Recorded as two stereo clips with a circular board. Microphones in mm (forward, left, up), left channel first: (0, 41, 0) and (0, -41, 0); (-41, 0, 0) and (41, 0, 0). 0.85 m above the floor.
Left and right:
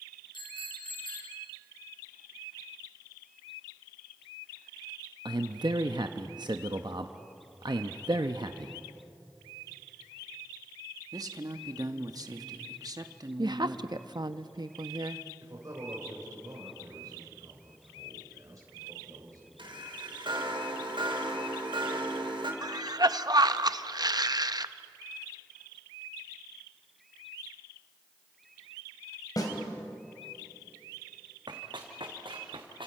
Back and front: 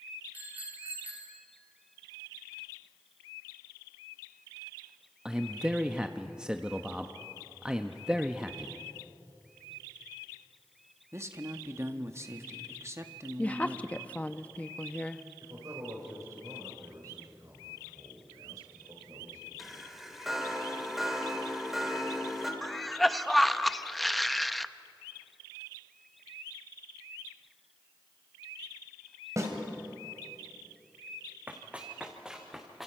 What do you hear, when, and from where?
0.3 s a bicycle bell: 70° left, 6 m; by 1.4 s 75° left, 7 m
5.2 s a man speaking: 80° right, 0.8 m
11.1 s a man speaking: 55° right, 1.2 m
13.4 s a woman speaking: 110° right, 0.9 m
15.4 s a man speaking: 45° right, 4 m
19.6 s a chime: 90° right, 3 m
22.6 s a cough: 90° right, 0.7 m
29.4 s a snare drum: 50° left, 3.5 m
31.5 s running footsteps: 70° right, 3 m; by 32.9 s 90° right, 3.5 m